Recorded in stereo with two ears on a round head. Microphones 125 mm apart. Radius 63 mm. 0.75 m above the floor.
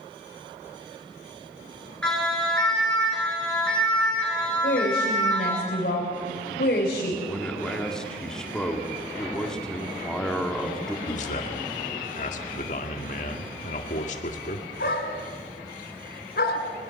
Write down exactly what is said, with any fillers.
Where is she, nasty dog? Where is she? When at last he spoke, it was to inquire of who's that? Asked the Diamond Man in a hoarse whisper.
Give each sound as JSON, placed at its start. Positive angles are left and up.
{"t": 2.0, "sound": "a siren", "side_deg": 5, "distance_m": 9.0}
{"t": 4.6, "sound": "a woman speaking", "side_deg": 60, "distance_m": 3.5}
{"t": 7.3, "sound": "a man speaking", "side_deg": 5, "distance_m": 1.9}
{"t": 11.1, "sound": "a man speaking", "side_deg": 55, "distance_m": 2.0}
{"t": 14.8, "sound": "a dog barking", "side_deg": 70, "distance_m": 2.5}